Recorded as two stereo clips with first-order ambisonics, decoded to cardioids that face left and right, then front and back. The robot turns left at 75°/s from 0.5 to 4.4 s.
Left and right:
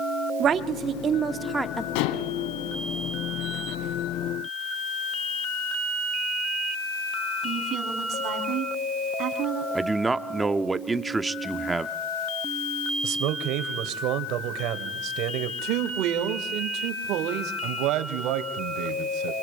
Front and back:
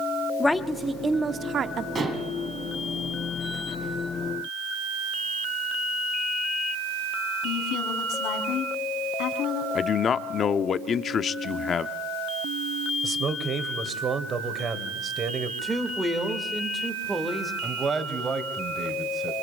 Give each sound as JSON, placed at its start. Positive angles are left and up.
{"t": 0.4, "sound": "a woman speaking", "azimuth_deg": -75, "distance_m": 0.8}
{"t": 1.9, "sound": "dishes clattering", "azimuth_deg": 110, "distance_m": 2.5}
{"t": 7.4, "sound": "a woman speaking", "azimuth_deg": -30, "distance_m": 5.5}
{"t": 9.8, "sound": "a man speaking", "azimuth_deg": -20, "distance_m": 0.7}
{"t": 13.0, "sound": "a man speaking", "azimuth_deg": -120, "distance_m": 2.0}
{"t": 15.6, "sound": "a man speaking", "azimuth_deg": -100, "distance_m": 2.0}
{"t": 17.6, "sound": "a man speaking", "azimuth_deg": -110, "distance_m": 2.0}